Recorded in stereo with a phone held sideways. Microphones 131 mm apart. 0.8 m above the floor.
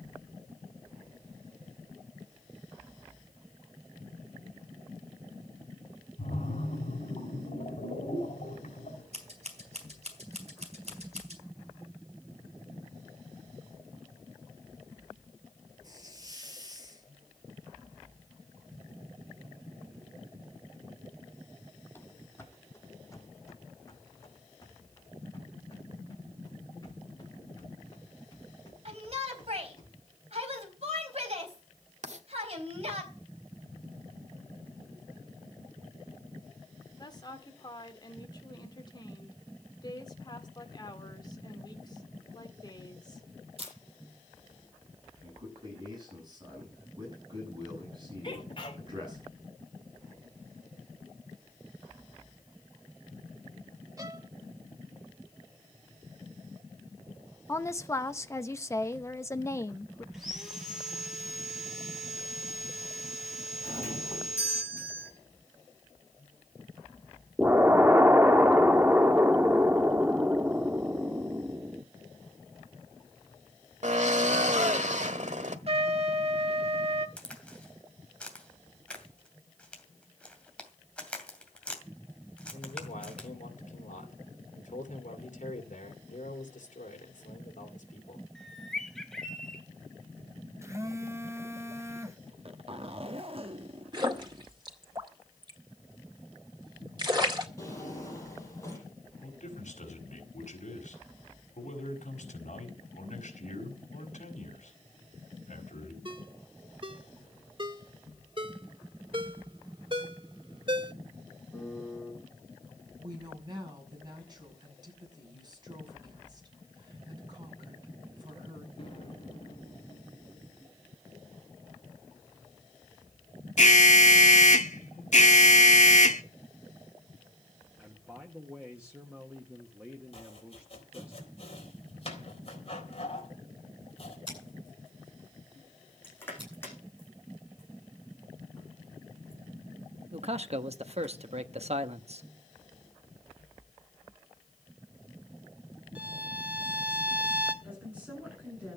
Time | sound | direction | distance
6.2 | a splash | 70° left (ahead or behind) | 5 m
9.1 | scissors | 55° right (ahead or behind) | 4 m
15.8 | a hiss | 30° right (ahead or behind) | 4.5 m
21.9 | running footsteps | 15° left (ahead or behind) | 1.2 m
28.9 | a shout | 50° right (ahead or behind) | 4 m
32.0 | writing | 60° right (ahead or behind) | 1.2 m
37.0 | a woman speaking | 30° left (ahead or behind) | 1.9 m
43.6 | a camera shutter | 45° right (ahead or behind) | 7 m
45.2 | a man speaking | 35° right (ahead or behind) | 8 m
48.2 | a sneeze | 40° left (ahead or behind) | 3 m
54.0 | a violin | 25° right (ahead or behind) | 0.8 m
57.5 | a woman speaking | 20° left (ahead or behind) | 0.8 m
60.1 | sawing | 5° right (ahead or behind) | 4 m
63.6 | a doorbell | 20° left (ahead or behind) | 7.5 m
67.4 | an explosion | 15° right (ahead or behind) | 0.8 m
73.8 | a drill | 65° right (ahead or behind) | 1.2 m
75.7 | a trumpet | 50° right (ahead or behind) | 1.1 m
77.2 | a crack | 10° left (ahead or behind) | 2.5 m
82.5 | a man speaking | 75° left (ahead or behind) | 3 m
88.3 | a bird | 5° left (ahead or behind) | 1.2 m
90.6 | a phone buzzing | 20° right (ahead or behind) | 0.9 m
92.3 | a zipper | 45° right (ahead or behind) | 0.8 m
93.9 | a splash | 35° right (ahead or behind) | 2 m
97.6 | a drawer | 20° left (ahead or behind) | 7 m
99.2 | a man speaking | 65° left (ahead or behind) | 5 m
106.0 | a ringtone | 40° right (ahead or behind) | 1.0 m
111.5 | a piano | 5° right (ahead or behind) | 7 m
113.0 | a woman speaking | 35° right (ahead or behind) | 5.5 m
118.8 | an explosion | 40° left (ahead or behind) | 4.5 m
123.6 | an alarm | 65° left (ahead or behind) | 1.2 m
127.8 | a man speaking | 10° right (ahead or behind) | 1.3 m
130.1 | chopping | 50° left (ahead or behind) | 4 m
134.3 | scissors | 40° right (ahead or behind) | 9.5 m
136.0 | crushing | 15° left (ahead or behind) | 8 m
140.1 | a man speaking | 55° right (ahead or behind) | 0.8 m
145.9 | a violin | 10° right (ahead or behind) | 1.2 m
147.6 | a woman speaking | 10° right (ahead or behind) | 8 m